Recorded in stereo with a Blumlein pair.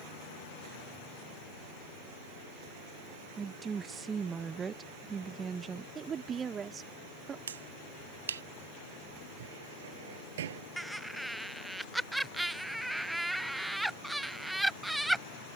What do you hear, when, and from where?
3.4 s a woman speaking: 15° right
6.0 s a woman speaking: 20° right
7.5 s a finger snap: 70° right
9.4 s a cupboard door: 60° right
10.8 s laughter: straight ahead